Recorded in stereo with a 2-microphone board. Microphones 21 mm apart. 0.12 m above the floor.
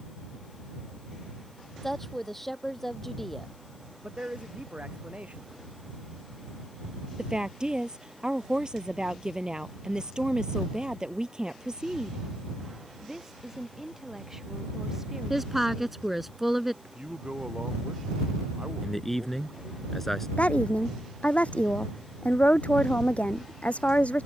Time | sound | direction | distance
1.8 | a woman speaking | 10° left (ahead or behind) | ?
4.0 | a man speaking | 70° right (ahead or behind) | ?
7.2 | a woman speaking | 40° right (ahead or behind) | ?
13.0 | a woman speaking | 20° right (ahead or behind) | ?
15.3 | a woman speaking | 10° right (ahead or behind) | ?
16.8 | a man speaking | 65° right (ahead or behind) | ?
18.8 | a man speaking | 10° left (ahead or behind) | ?
20.4 | a woman speaking | 75° left (ahead or behind) | ?